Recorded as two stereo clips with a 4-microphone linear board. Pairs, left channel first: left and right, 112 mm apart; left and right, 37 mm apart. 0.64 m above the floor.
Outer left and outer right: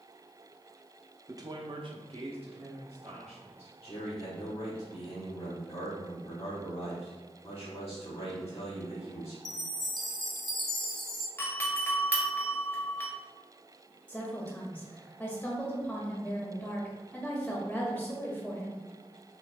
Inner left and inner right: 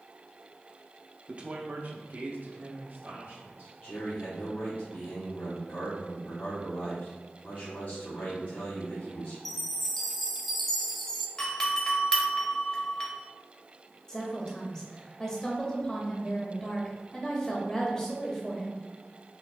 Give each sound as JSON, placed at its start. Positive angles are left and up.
{"t": 1.3, "sound": "a woman speaking", "side_deg": -30, "distance_m": 0.6}
{"t": 3.8, "sound": "a man speaking", "side_deg": 60, "distance_m": 1.2}
{"t": 9.4, "sound": "a chime", "side_deg": 0, "distance_m": 0.5}
{"t": 11.4, "sound": "a doorbell", "side_deg": 20, "distance_m": 0.9}
{"t": 14.1, "sound": "a woman speaking", "side_deg": 15, "distance_m": 0.8}